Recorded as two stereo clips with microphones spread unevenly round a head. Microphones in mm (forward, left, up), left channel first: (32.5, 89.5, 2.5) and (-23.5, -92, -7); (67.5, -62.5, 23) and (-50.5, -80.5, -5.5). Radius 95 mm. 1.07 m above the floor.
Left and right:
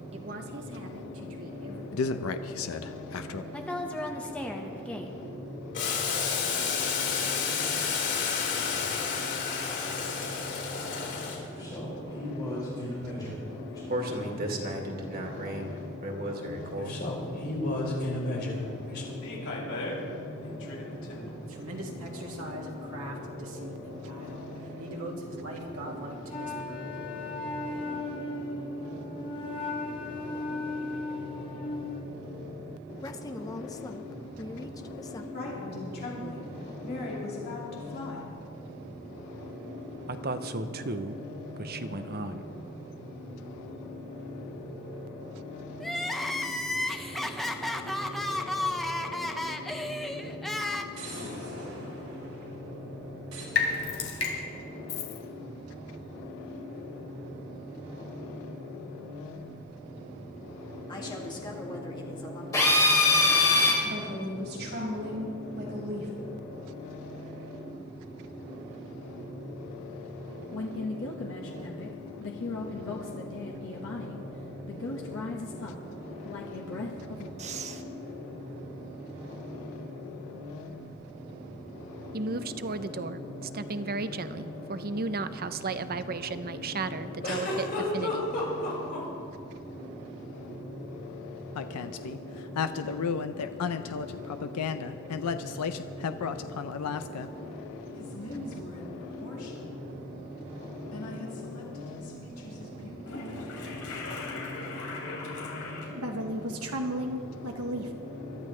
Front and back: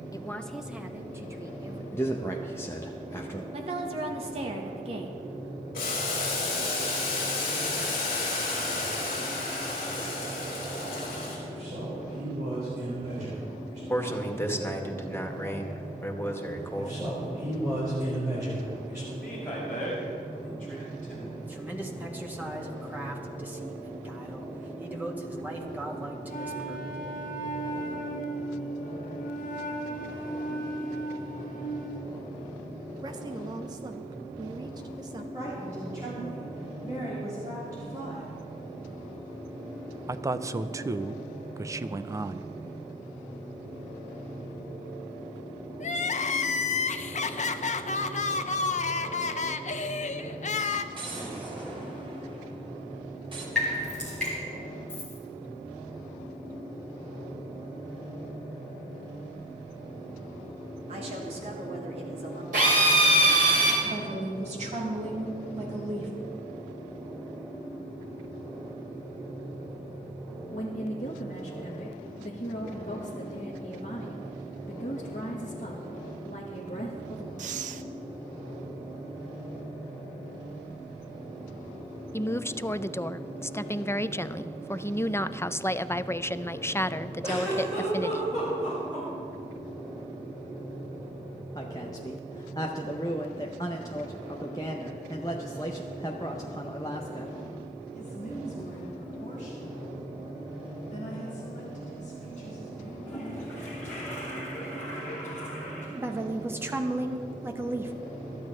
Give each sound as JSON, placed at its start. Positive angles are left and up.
{"t": 0.1, "sound": "a woman speaking", "azimuth_deg": -55, "distance_m": 1.0}
{"t": 1.9, "sound": "a man speaking", "azimuth_deg": 90, "distance_m": 0.8}
{"t": 3.5, "sound": "a woman speaking", "azimuth_deg": 160, "distance_m": 1.1}
{"t": 5.7, "sound": "boiling", "azimuth_deg": 40, "distance_m": 4.0}
{"t": 11.5, "sound": "a man speaking", "azimuth_deg": 145, "distance_m": 5.0}
{"t": 13.9, "sound": "a man speaking", "azimuth_deg": -65, "distance_m": 2.0}
{"t": 16.8, "sound": "a man speaking", "azimuth_deg": 110, "distance_m": 5.0}
{"t": 19.2, "sound": "a man speaking", "azimuth_deg": 90, "distance_m": 6.0}
{"t": 21.4, "sound": "a man speaking", "azimuth_deg": -100, "distance_m": 1.9}
{"t": 26.3, "sound": "a flute", "azimuth_deg": 10, "distance_m": 1.6}
{"t": 33.0, "sound": "a woman speaking", "azimuth_deg": 145, "distance_m": 0.8}
{"t": 35.3, "sound": "a woman speaking", "azimuth_deg": 115, "distance_m": 2.5}
{"t": 40.1, "sound": "a man speaking", "azimuth_deg": -125, "distance_m": 0.7}
{"t": 45.8, "sound": "crying", "azimuth_deg": -15, "distance_m": 0.7}
{"t": 50.9, "sound": "an explosion", "azimuth_deg": -125, "distance_m": 4.0}
{"t": 53.5, "sound": "dripping", "azimuth_deg": 90, "distance_m": 2.5}
{"t": 54.9, "sound": "a dropped coin", "azimuth_deg": 70, "distance_m": 1.3}
{"t": 60.9, "sound": "a woman speaking", "azimuth_deg": 145, "distance_m": 2.0}
{"t": 62.5, "sound": "a drill", "azimuth_deg": 150, "distance_m": 3.0}
{"t": 63.8, "sound": "a woman speaking", "azimuth_deg": -145, "distance_m": 5.0}
{"t": 70.5, "sound": "a woman speaking", "azimuth_deg": 55, "distance_m": 1.4}
{"t": 77.4, "sound": "breathing", "azimuth_deg": -160, "distance_m": 0.6}
{"t": 82.1, "sound": "a woman speaking", "azimuth_deg": -65, "distance_m": 0.5}
{"t": 87.2, "sound": "a giggle", "azimuth_deg": 120, "distance_m": 5.5}
{"t": 91.5, "sound": "a woman speaking", "azimuth_deg": 85, "distance_m": 0.5}
{"t": 97.9, "sound": "a woman speaking", "azimuth_deg": 65, "distance_m": 3.0}
{"t": 103.1, "sound": "a toilet flushing", "azimuth_deg": 85, "distance_m": 3.5}
{"t": 106.0, "sound": "a woman speaking", "azimuth_deg": -100, "distance_m": 0.9}